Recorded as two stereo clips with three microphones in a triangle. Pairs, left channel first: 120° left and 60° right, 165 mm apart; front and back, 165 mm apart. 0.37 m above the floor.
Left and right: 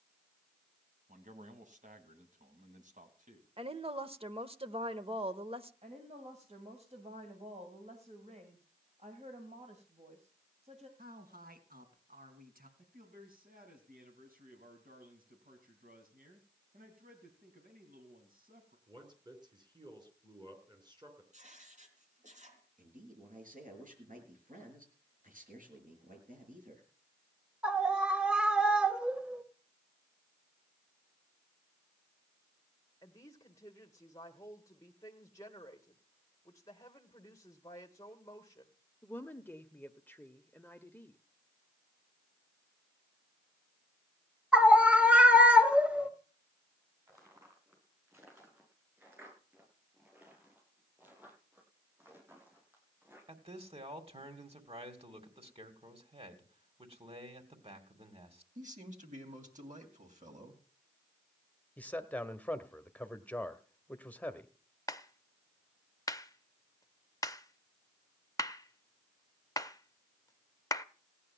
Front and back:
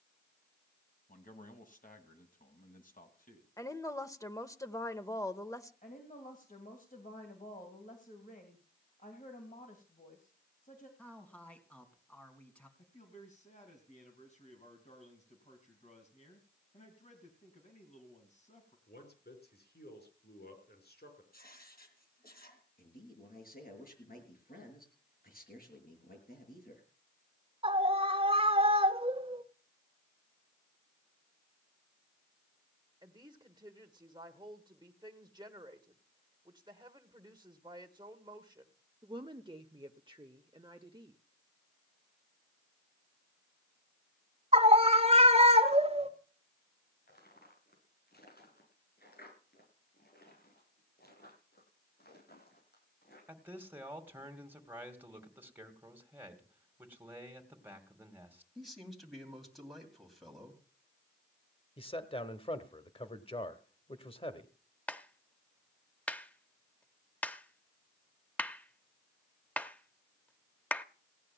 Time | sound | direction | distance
1.1 | a man speaking | 25° right | 2.5 m
3.6 | a woman speaking | 55° right | 1.0 m
5.8 | a woman speaking | 20° right | 2.5 m
11.0 | a man speaking | 80° right | 3 m
12.8 | a man speaking | 40° right | 3 m
18.9 | a man speaking | 5° left | 4.5 m
21.3 | writing | 20° right | 3.5 m
22.8 | a man speaking | 25° right | 6 m
27.6 | a scream | 140° right | 1.4 m
33.0 | a woman speaking | 165° left | 1.5 m
39.0 | a woman speaking | 175° right | 0.9 m
44.5 | a scream | 140° right | 1.7 m
47.1 | footsteps | 15° left | 7 m
53.3 | a man speaking | 105° right | 2.5 m
58.5 | a man speaking | 90° right | 3 m
61.8 | a man speaking | 40° left | 1.2 m
64.9 | a clap | 75° left | 0.7 m